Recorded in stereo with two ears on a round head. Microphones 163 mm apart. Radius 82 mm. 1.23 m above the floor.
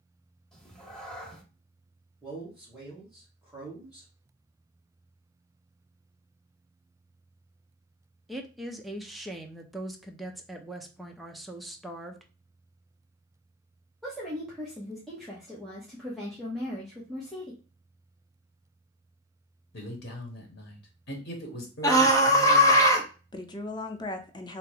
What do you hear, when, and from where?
0.5 s a cat meowing: 5° left (ahead or behind), 0.8 m
2.2 s a man speaking: 5° right (ahead or behind), 1.5 m
8.3 s a woman speaking: centre (ahead or behind), 0.6 m
14.0 s a woman speaking: centre (ahead or behind), 1.0 m
19.7 s a man speaking: 60° left (ahead or behind), 1.1 m
21.8 s a scream: 20° left (ahead or behind), 1.0 m
23.3 s a woman speaking: 25° left (ahead or behind), 0.5 m